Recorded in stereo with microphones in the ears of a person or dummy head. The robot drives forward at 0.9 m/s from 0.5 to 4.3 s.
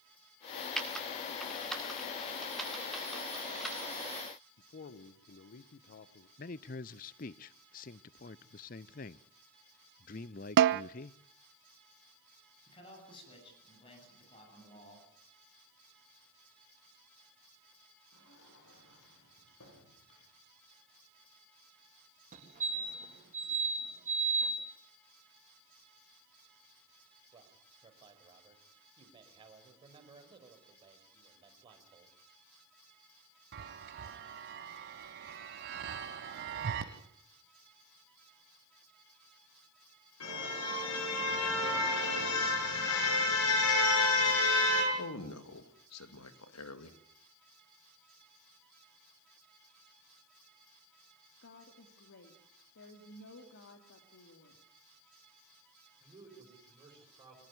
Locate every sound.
0.8 s typing on a keyboard: centre (ahead or behind), 1.1 m
4.6 s a man speaking: 45° left (ahead or behind), 0.9 m
6.4 s a man speaking: 45° left (ahead or behind), 0.6 m
10.6 s a snare drum: 55° right (ahead or behind), 0.5 m
12.7 s a man speaking: 30° left (ahead or behind), 9.5 m
18.1 s a sliding door: 85° left, 9 m
22.3 s a fire alarm: 40° right (ahead or behind), 4 m
27.3 s a man speaking: 25° right (ahead or behind), 5 m
33.5 s a chime: 40° right (ahead or behind), 1.5 m
40.2 s a car horn: 80° left, 7 m
44.9 s a man speaking: 85° left, 2 m
51.4 s a woman speaking: 60° left (ahead or behind), 2.5 m
56.0 s a man speaking: 20° right (ahead or behind), 5.5 m